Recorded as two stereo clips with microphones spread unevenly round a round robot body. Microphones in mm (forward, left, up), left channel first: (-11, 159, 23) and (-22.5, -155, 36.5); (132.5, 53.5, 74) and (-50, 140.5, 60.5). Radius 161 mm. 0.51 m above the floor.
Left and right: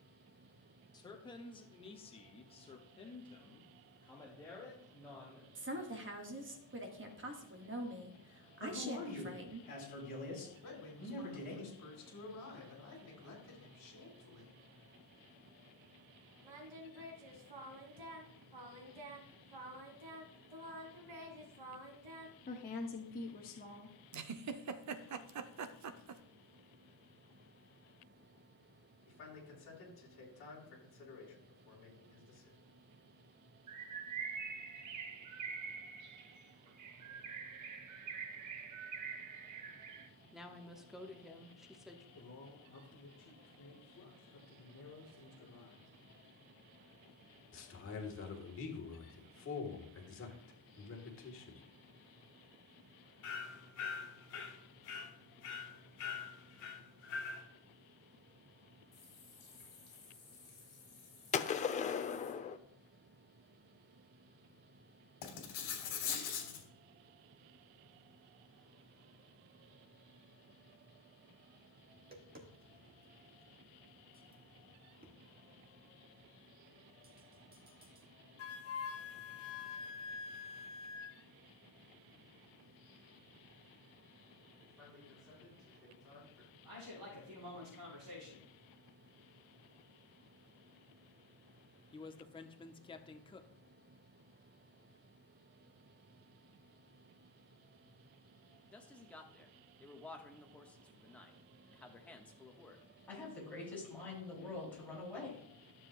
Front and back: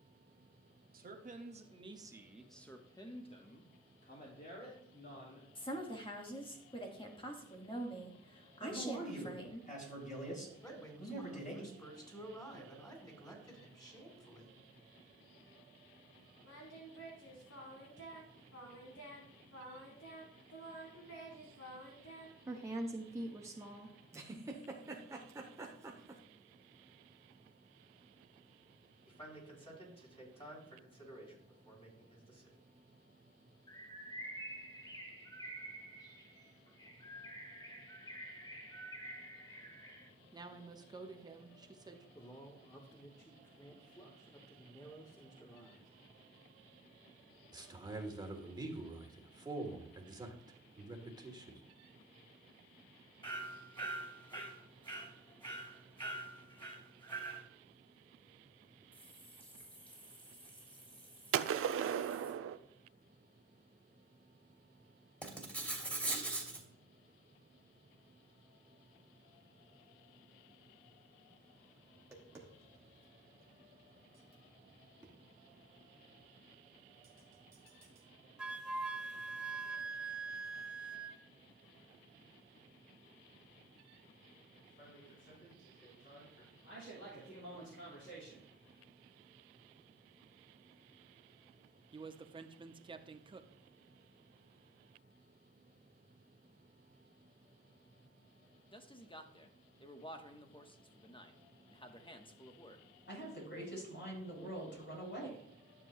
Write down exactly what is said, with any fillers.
Serpens nisi serpentum amaderit non. Some of the houses where they can't possibly know me, I shan't be frightened. As Virgilius, Redwing never did any birds to arrive, and I've neglected him shamefully. London Bridge is falling down, falling down, falling down. The London Bridge is falling down. Her hands and feet were small. He finally consented to take time for consideration before making his decision. Now I must go to him, she said. The long, obstinate cheek ran flushed up to the narrow, sinister eyes. Style is that of a legal writing, formal, exact, and repetition. I should like a few moments' conversation. He was the Frenchman's Captain Cook. Just as he got there, they were watering the horses for the night and had their hands full of work. I have the greatest mind in the world to run away.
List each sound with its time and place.
0.9 s a man speaking: 160° left, 1.3 m; by 5.5 s 5° left, 2 m
5.5 s a woman speaking: 80° right, 1.2 m
8.6 s a man speaking: 25° left, 5 m
10.6 s a man speaking: 45° left, 4 m
16.4 s singing: 70° right, 1.5 m
22.5 s a woman speaking: 100° left, 1.1 m
24.1 s a giggle: 130° right, 0.6 m
29.1 s a man speaking: 40° left, 3.5 m
33.7 s a bird: 100° right, 0.7 m
40.3 s a woman speaking: 175° left, 0.9 m
42.1 s a man speaking: 50° left, 1.3 m
47.5 s a man speaking: 100° left, 1.7 m
53.2 s hammering: 40° left, 5 m
58.9 s a running tap: 40° left, 5 m
61.3 s a gunshot: 155° left, 0.5 m
65.2 s writing: 60° left, 3 m
71.9 s tapping: 140° right, 1.3 m
78.4 s a flute: 75° left, 0.9 m
84.6 s a man speaking: 5° right, 3.5 m
86.6 s a man speaking: 65° right, 4 m
91.9 s a man speaking: 140° left, 0.7 m
98.7 s a man speaking: 15° left, 1.0 m
103.1 s a woman speaking: 5° left, 4.5 m